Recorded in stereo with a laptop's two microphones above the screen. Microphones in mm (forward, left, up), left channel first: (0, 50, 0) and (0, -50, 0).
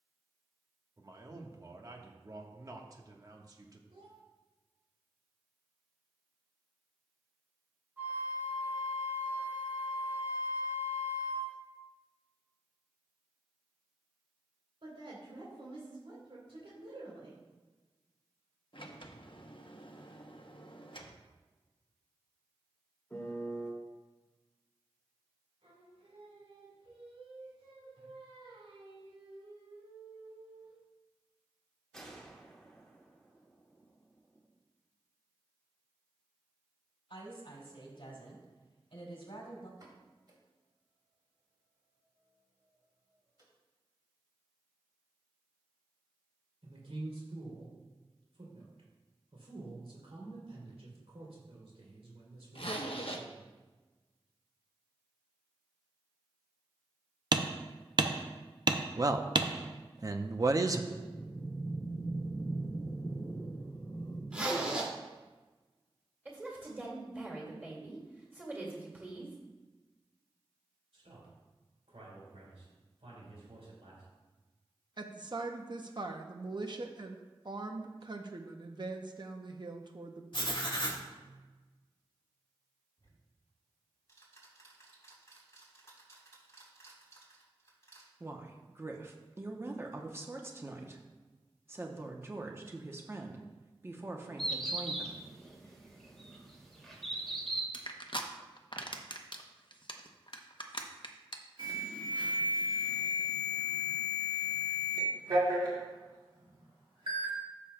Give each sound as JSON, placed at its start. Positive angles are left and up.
{"t": 1.0, "sound": "a man speaking", "side_deg": -35, "distance_m": 1.3}
{"t": 3.9, "sound": "a child speaking", "side_deg": -60, "distance_m": 3.0}
{"t": 8.0, "sound": "a flute", "side_deg": -20, "distance_m": 3.5}
{"t": 14.8, "sound": "a woman speaking", "side_deg": -65, "distance_m": 3.5}
{"t": 18.7, "sound": "a sliding door", "side_deg": 55, "distance_m": 0.8}
{"t": 23.1, "sound": "a piano", "side_deg": 15, "distance_m": 2.5}
{"t": 25.6, "sound": "singing", "side_deg": -70, "distance_m": 4.5}
{"t": 31.9, "sound": "a gunshot", "side_deg": 5, "distance_m": 0.9}
{"t": 37.1, "sound": "a woman speaking", "side_deg": 55, "distance_m": 3.5}
{"t": 39.8, "sound": "a pop", "side_deg": -40, "distance_m": 2.5}
{"t": 46.6, "sound": "a man speaking", "side_deg": -85, "distance_m": 3.0}
{"t": 52.5, "sound": "a zipper", "side_deg": 65, "distance_m": 1.0}
{"t": 57.3, "sound": "hammering", "side_deg": -50, "distance_m": 0.5}
{"t": 59.0, "sound": "a man speaking", "side_deg": -35, "distance_m": 0.6}
{"t": 60.9, "sound": "breathing", "side_deg": 45, "distance_m": 1.8}
{"t": 64.3, "sound": "a zipper", "side_deg": -10, "distance_m": 2.5}
{"t": 66.2, "sound": "a woman speaking", "side_deg": -20, "distance_m": 2.0}
{"t": 70.9, "sound": "a man speaking", "side_deg": -75, "distance_m": 4.5}
{"t": 75.0, "sound": "a woman speaking", "side_deg": -50, "distance_m": 0.6}
{"t": 80.3, "sound": "writing", "side_deg": 55, "distance_m": 2.0}
{"t": 83.0, "sound": "ticking", "side_deg": 30, "distance_m": 4.0}
{"t": 88.2, "sound": "a woman speaking", "side_deg": -25, "distance_m": 0.8}
{"t": 94.4, "sound": "a bird", "side_deg": 5, "distance_m": 2.5}
{"t": 97.7, "sound": "crushing", "side_deg": 55, "distance_m": 0.8}
{"t": 101.6, "sound": "an alarm", "side_deg": -60, "distance_m": 2.5}